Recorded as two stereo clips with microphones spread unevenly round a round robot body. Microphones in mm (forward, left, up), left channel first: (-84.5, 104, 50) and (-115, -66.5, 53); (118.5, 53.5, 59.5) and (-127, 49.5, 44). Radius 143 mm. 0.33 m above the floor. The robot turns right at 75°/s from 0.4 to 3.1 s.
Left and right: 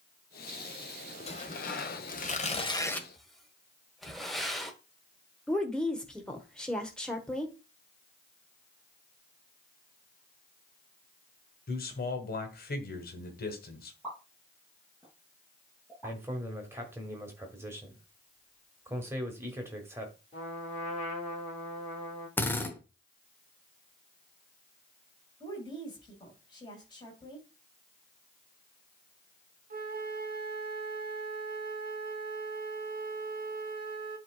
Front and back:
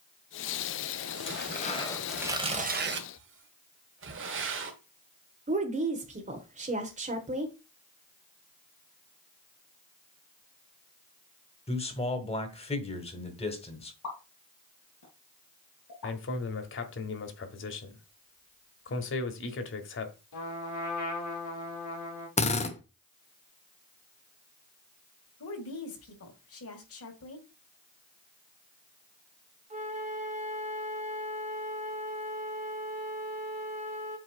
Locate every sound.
1.3 s tearing paper: 30° left, 1.5 m; by 4.7 s 170° left, 1.5 m
5.5 s a woman speaking: 160° left, 1.3 m
11.7 s a man speaking: 65° left, 1.9 m
14.0 s a pop: straight ahead, 4.5 m
16.0 s a man speaking: 25° right, 1.4 m
20.3 s a trumpet: 15° left, 3.5 m
22.4 s a drill: 20° left, 1.1 m
25.4 s a woman speaking: 15° left, 2.5 m
29.7 s a flute: 120° right, 1.4 m